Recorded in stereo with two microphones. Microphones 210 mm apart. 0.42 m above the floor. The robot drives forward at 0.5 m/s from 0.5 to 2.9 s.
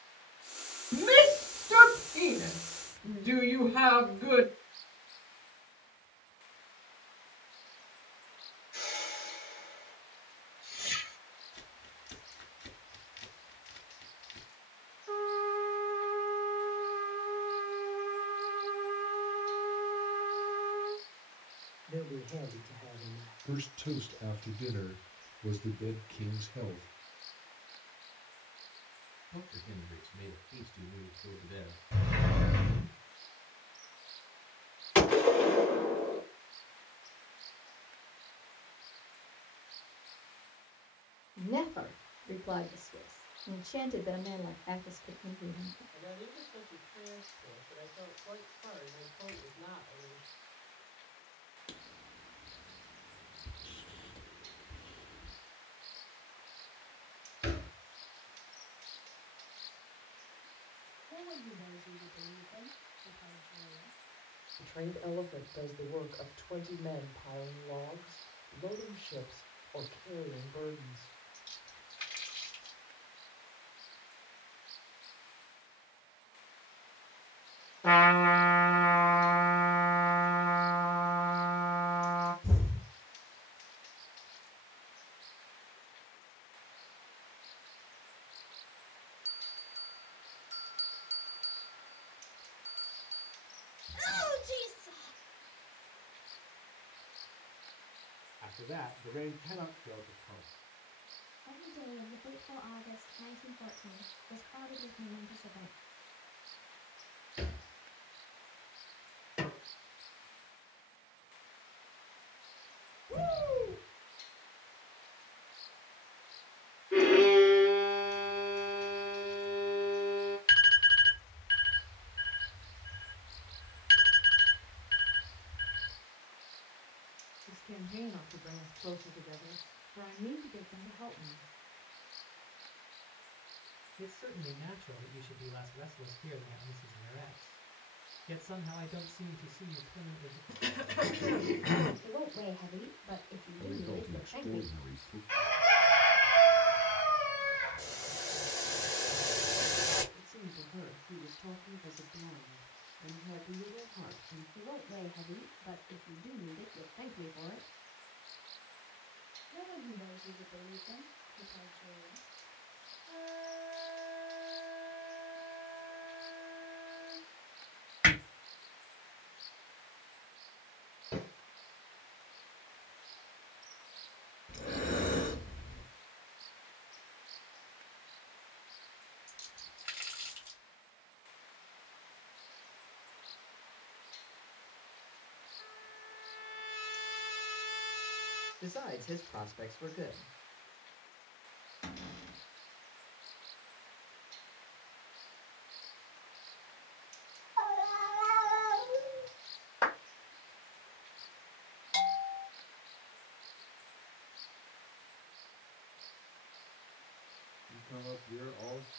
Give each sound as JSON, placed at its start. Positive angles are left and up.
{"t": 0.9, "sound": "a shout", "side_deg": -20, "distance_m": 1.0}
{"t": 8.7, "sound": "a whoosh", "side_deg": 50, "distance_m": 0.6}
{"t": 11.5, "sound": "crumpling", "side_deg": 55, "distance_m": 0.7}
{"t": 15.1, "sound": "a trumpet", "side_deg": 0, "distance_m": 1.7}
{"t": 21.9, "sound": "a man speaking", "side_deg": -10, "distance_m": 1.1}
{"t": 23.4, "sound": "a man speaking", "side_deg": -40, "distance_m": 0.9}
{"t": 29.3, "sound": "a man speaking", "side_deg": 40, "distance_m": 1.5}
{"t": 31.9, "sound": "a sliding door", "side_deg": -15, "distance_m": 1.8}
{"t": 35.0, "sound": "a gunshot", "side_deg": 10, "distance_m": 1.9}
{"t": 41.4, "sound": "a woman speaking", "side_deg": 20, "distance_m": 1.1}
{"t": 45.9, "sound": "a woman speaking", "side_deg": 5, "distance_m": 2.0}
{"t": 49.3, "sound": "a finger snap", "side_deg": -5, "distance_m": 1.7}
{"t": 51.7, "sound": "writing", "side_deg": 25, "distance_m": 0.7}
{"t": 57.4, "sound": "a thud", "side_deg": -50, "distance_m": 0.7}
{"t": 61.1, "sound": "a woman speaking", "side_deg": 0, "distance_m": 2.5}
{"t": 64.6, "sound": "a woman speaking", "side_deg": 25, "distance_m": 1.2}
{"t": 71.3, "sound": "a splash", "side_deg": 25, "distance_m": 1.3}
{"t": 77.8, "sound": "a trumpet", "side_deg": 10, "distance_m": 0.9}
{"t": 82.4, "sound": "an explosion", "side_deg": -10, "distance_m": 2.0}
{"t": 89.2, "sound": "a bell", "side_deg": -30, "distance_m": 0.5}
{"t": 93.9, "sound": "a shout", "side_deg": 20, "distance_m": 1.0}
{"t": 98.4, "sound": "a man speaking", "side_deg": -20, "distance_m": 0.9}
{"t": 101.5, "sound": "a woman speaking", "side_deg": 15, "distance_m": 0.9}
{"t": 107.4, "sound": "a thud", "side_deg": -10, "distance_m": 1.4}
{"t": 109.4, "sound": "a snare drum", "side_deg": -5, "distance_m": 1.6}
{"t": 113.1, "sound": "a shout", "side_deg": -10, "distance_m": 2.0}
{"t": 116.9, "sound": "a violin", "side_deg": 5, "distance_m": 2.5}
{"t": 120.5, "sound": "an alarm", "side_deg": 20, "distance_m": 1.1}
{"t": 127.5, "sound": "a woman speaking", "side_deg": -5, "distance_m": 1.0}
{"t": 134.0, "sound": "a man speaking", "side_deg": -25, "distance_m": 1.1}
{"t": 140.5, "sound": "throat clearing", "side_deg": 85, "distance_m": 0.9}
{"t": 142.0, "sound": "a woman speaking", "side_deg": -10, "distance_m": 2.0}
{"t": 143.6, "sound": "a man speaking", "side_deg": 25, "distance_m": 0.8}
{"t": 145.3, "sound": "a bird", "side_deg": 10, "distance_m": 1.1}
{"t": 147.8, "sound": "boiling", "side_deg": 15, "distance_m": 1.2}
{"t": 150.1, "sound": "a woman speaking", "side_deg": -35, "distance_m": 1.3}
{"t": 154.6, "sound": "a woman speaking", "side_deg": 20, "distance_m": 0.8}
{"t": 159.5, "sound": "a woman speaking", "side_deg": -30, "distance_m": 2.0}
{"t": 163.1, "sound": "a flute", "side_deg": -70, "distance_m": 0.6}
{"t": 168.0, "sound": "hammering", "side_deg": -5, "distance_m": 1.5}
{"t": 171.1, "sound": "a snare drum", "side_deg": 10, "distance_m": 1.9}
{"t": 174.5, "sound": "breathing", "side_deg": 40, "distance_m": 0.6}
{"t": 179.3, "sound": "a splash", "side_deg": -10, "distance_m": 1.0}
{"t": 185.6, "sound": "a trumpet", "side_deg": 40, "distance_m": 1.1}
{"t": 188.6, "sound": "a man speaking", "side_deg": 5, "distance_m": 0.9}
{"t": 191.8, "sound": "a cupboard door", "side_deg": 15, "distance_m": 1.3}
{"t": 197.6, "sound": "a scream", "side_deg": -40, "distance_m": 0.9}
{"t": 199.8, "sound": "a clap", "side_deg": 10, "distance_m": 1.5}
{"t": 201.9, "sound": "a bell", "side_deg": 70, "distance_m": 1.0}
{"t": 207.7, "sound": "a man speaking", "side_deg": 20, "distance_m": 0.7}